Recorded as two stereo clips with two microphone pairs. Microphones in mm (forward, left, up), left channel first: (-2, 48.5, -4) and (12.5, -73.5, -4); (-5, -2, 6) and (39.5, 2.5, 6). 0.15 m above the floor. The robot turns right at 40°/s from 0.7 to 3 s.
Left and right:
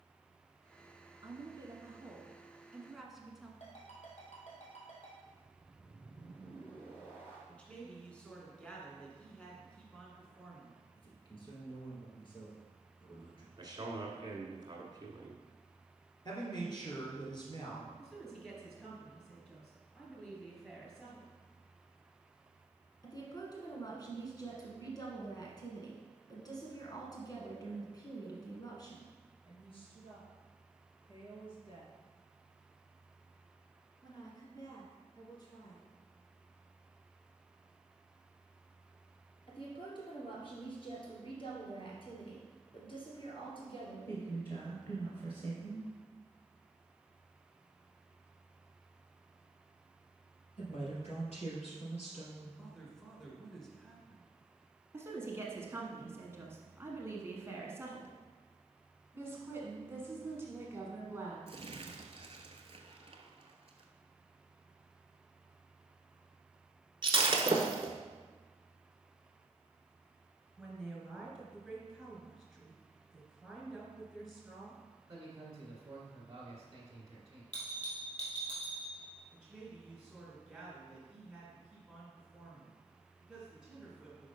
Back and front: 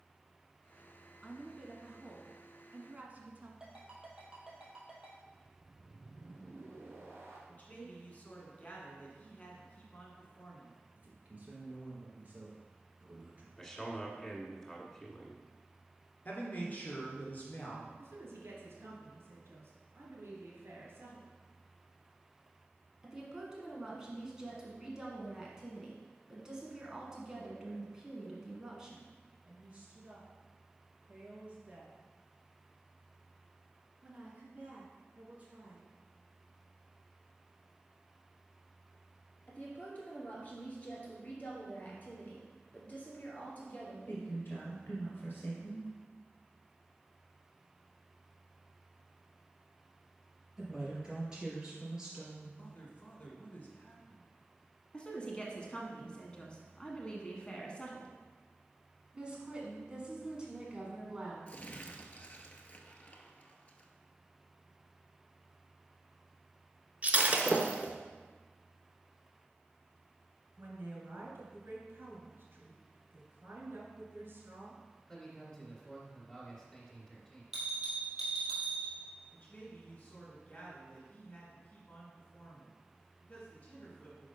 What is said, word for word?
I'm going to go down the hole, and perhaps you can tell which maybe you sort of gathered that he had to keep on performing. Concerning no one but himself. I shall not end without appealing. Having made sure that his mouth. As soon as he gets his company, said Joseph, I believe the affair is settled. At the approach of an eruption, these jets would redouble their activity, but disappear altogether during the period of the eruption. And he stood up, pale as death. When I come back, I will try. At the approach of an eruption, these jets would redouble their activity, but disappear altogether. Begin, John, do not forsake me. It might have drawn tears from the stone. Father, Father, what has happened? As soon as he gets his company, said Joseph, I believe the affair is settled. Miss Clinton, this is Lieutenant Governor Blount. When they arrived at the great Calumet Tree, they climbed up with their straw. Let me come to the fourth of August, nineteen thirteen. Which maybe you sort of gathered that he had to keep on performing, because the Tenderfoot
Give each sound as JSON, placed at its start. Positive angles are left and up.
{"t": 1.2, "sound": "a woman speaking", "azimuth_deg": -70, "distance_m": 1.2}
{"t": 3.6, "sound": "a ringtone", "azimuth_deg": 75, "distance_m": 2.0}
{"t": 5.2, "sound": "a whoosh", "azimuth_deg": 20, "distance_m": 2.5}
{"t": 7.5, "sound": "a man speaking", "azimuth_deg": 170, "distance_m": 1.6}
{"t": 10.9, "sound": "a man speaking", "azimuth_deg": 60, "distance_m": 2.5}
{"t": 13.6, "sound": "a man speaking", "azimuth_deg": -105, "distance_m": 1.4}
{"t": 16.2, "sound": "a man speaking", "azimuth_deg": 145, "distance_m": 2.0}
{"t": 18.0, "sound": "a woman speaking", "azimuth_deg": 10, "distance_m": 2.5}
{"t": 23.0, "sound": "a woman speaking", "azimuth_deg": 70, "distance_m": 1.3}
{"t": 29.4, "sound": "a woman speaking", "azimuth_deg": 65, "distance_m": 2.5}
{"t": 34.0, "sound": "a woman speaking", "azimuth_deg": 55, "distance_m": 2.5}
{"t": 39.5, "sound": "a woman speaking", "azimuth_deg": 135, "distance_m": 2.0}
{"t": 44.1, "sound": "a man speaking", "azimuth_deg": 145, "distance_m": 2.0}
{"t": 50.6, "sound": "a woman speaking", "azimuth_deg": 80, "distance_m": 2.5}
{"t": 52.6, "sound": "a man speaking", "azimuth_deg": 180, "distance_m": 1.6}
{"t": 54.9, "sound": "a woman speaking", "azimuth_deg": -130, "distance_m": 1.2}
{"t": 59.1, "sound": "a woman speaking", "azimuth_deg": -40, "distance_m": 1.5}
{"t": 61.5, "sound": "crumpling", "azimuth_deg": -115, "distance_m": 0.8}
{"t": 67.0, "sound": "breaking glass", "azimuth_deg": -45, "distance_m": 1.0}
{"t": 70.6, "sound": "a woman speaking", "azimuth_deg": 5, "distance_m": 2.0}
{"t": 75.1, "sound": "a man speaking", "azimuth_deg": -110, "distance_m": 1.8}
{"t": 77.5, "sound": "a bell", "azimuth_deg": 85, "distance_m": 3.0}
{"t": 79.3, "sound": "a man speaking", "azimuth_deg": -175, "distance_m": 1.8}